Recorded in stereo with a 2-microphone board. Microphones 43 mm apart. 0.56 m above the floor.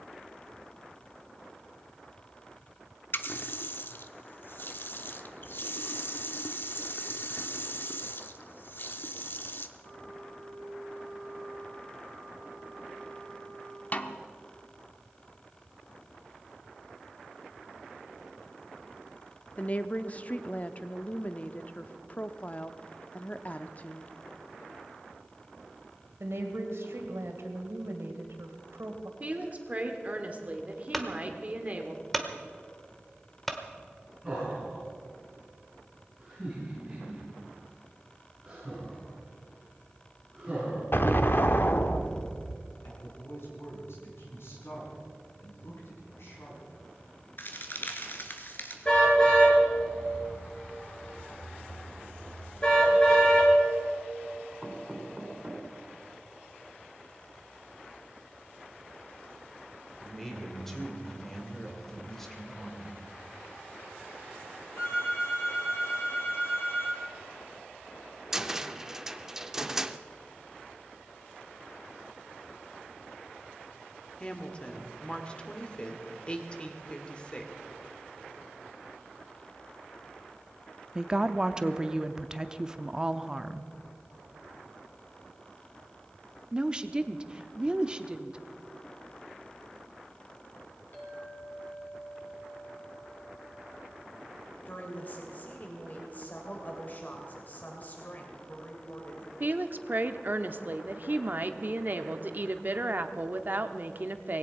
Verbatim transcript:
The neighboring street lantern illuminated her profile and her attitude. The neighboring street lantern illuminated her profile. Felix prayed earnestly that he might be enabled. At the boy's words, the king started and looked at him sharply. Immediately, too, the anger of the Eastern army. Hamilton, March twenty-fifth, eighteen fifty-six. May God watch over you and protect you from all harm. No, she didn't. Really, she didn't. During the succeeding weeks, several other shots of some strength were reported. Felix prayed earnestly that he might be enabled to eat a bitter apple without making a face.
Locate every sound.
3.1 s a running tap: 55° left (ahead or behind), 0.8 m
9.8 s a flute: 75° left (ahead or behind), 5.5 m
13.9 s a snare drum: 35° left (ahead or behind), 0.8 m
19.6 s a woman speaking: 35° left (ahead or behind), 0.7 m
26.2 s a woman speaking: 75° right (ahead or behind), 2.5 m
29.2 s a woman speaking: 35° right (ahead or behind), 1.8 m
30.9 s a clunk: 5° left (ahead or behind), 1.3 m
34.2 s laughter: 10° right (ahead or behind), 7.5 m
40.9 s an explosion: 55° left (ahead or behind), 0.9 m
42.8 s a man speaking: 70° left (ahead or behind), 5.5 m
47.4 s a crack: 50° left (ahead or behind), 1.9 m
48.9 s a car horn: 25° left (ahead or behind), 5 m
54.6 s knocking: 15° right (ahead or behind), 3 m
60.0 s a man speaking: 5° left (ahead or behind), 2.5 m
64.8 s a phone ringing: 65° left (ahead or behind), 7 m
68.3 s a cupboard door: 10° right (ahead or behind), 0.5 m
74.2 s a woman speaking: 25° left (ahead or behind), 1.7 m
81.0 s a woman speaking: 15° right (ahead or behind), 0.6 m
86.5 s a woman speaking: 20° right (ahead or behind), 0.9 m
90.9 s a clink: 50° left (ahead or behind), 6.5 m
94.7 s a woman speaking: 45° left (ahead or behind), 2.5 m
99.4 s a woman speaking: 45° right (ahead or behind), 0.8 m